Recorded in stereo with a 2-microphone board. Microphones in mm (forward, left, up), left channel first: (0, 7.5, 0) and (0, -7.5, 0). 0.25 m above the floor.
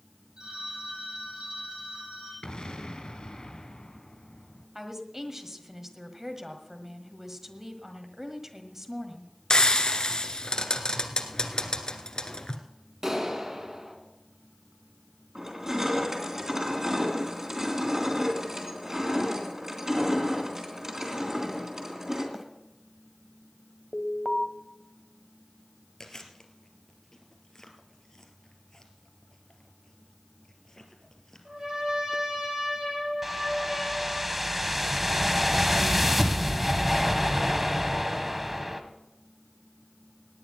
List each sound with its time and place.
0.4 s a phone ringing: 60° right (ahead or behind), 9 m
2.4 s an explosion: 65° left (ahead or behind), 2.5 m
4.8 s a woman speaking: 25° right (ahead or behind), 1.5 m
9.5 s frying: 60° left (ahead or behind), 1.4 m
13.0 s a clap: 40° right (ahead or behind), 2 m
15.3 s crushing: 40° right (ahead or behind), 3 m
22.3 s a bird: 10° right (ahead or behind), 1.5 m
23.9 s an alarm: 25° left (ahead or behind), 1.0 m
26.0 s chewing: 40° left (ahead or behind), 2 m
31.4 s a trumpet: 70° right (ahead or behind), 9.5 m
33.2 s a whoosh: 20° right (ahead or behind), 1.3 m